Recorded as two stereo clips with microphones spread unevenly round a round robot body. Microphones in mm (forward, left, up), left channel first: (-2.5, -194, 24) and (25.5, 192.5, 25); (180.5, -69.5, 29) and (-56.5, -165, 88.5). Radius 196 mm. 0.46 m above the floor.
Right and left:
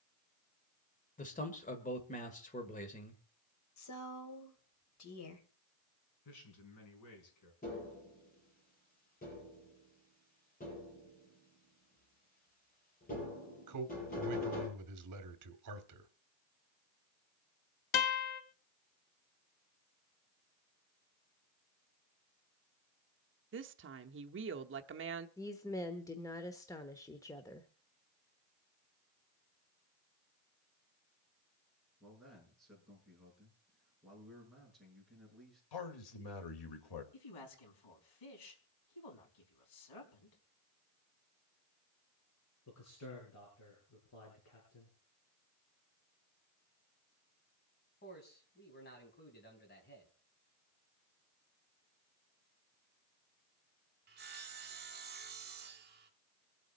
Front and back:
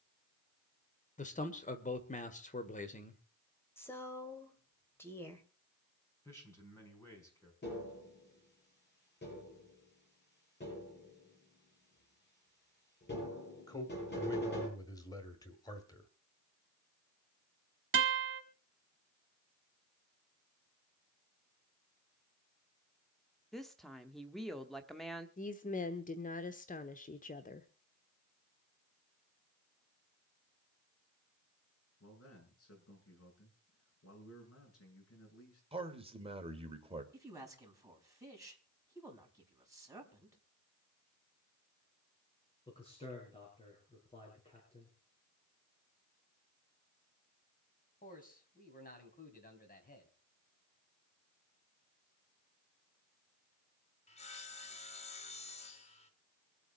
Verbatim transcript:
The stumps of both masts were blazing. So, dear. Efficient in many ways, Captain. Cope went on with his letter to Arthur. This time he reeled like a man. These men did not astonish each other. Well then, said Don Quixote, while we're mounting, you can at least... Hard is the matter you require. If you ask him for a fish, he will not give you a serpent. Look astern, doctor, replied the captain. Of course, we were not included under that head.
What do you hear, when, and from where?
1.2 s a man speaking: 25° right, 1.7 m
3.8 s a woman speaking: 50° right, 3 m
6.2 s a man speaking: 55° right, 5.5 m
7.6 s tapping: 25° right, 9 m
13.7 s a man speaking: 75° left, 1.6 m
17.9 s a guitar: 115° right, 1.4 m
23.5 s a woman speaking: 85° left, 0.8 m
25.4 s a woman speaking: 15° right, 1.0 m
32.0 s a man speaking: 5° right, 6.5 m
35.7 s a man speaking: 85° right, 2.5 m
37.1 s a man speaking: 75° right, 4.5 m
42.7 s a man speaking: 45° right, 6 m
48.0 s a man speaking: 30° right, 4 m
54.1 s sawing: 35° left, 1.5 m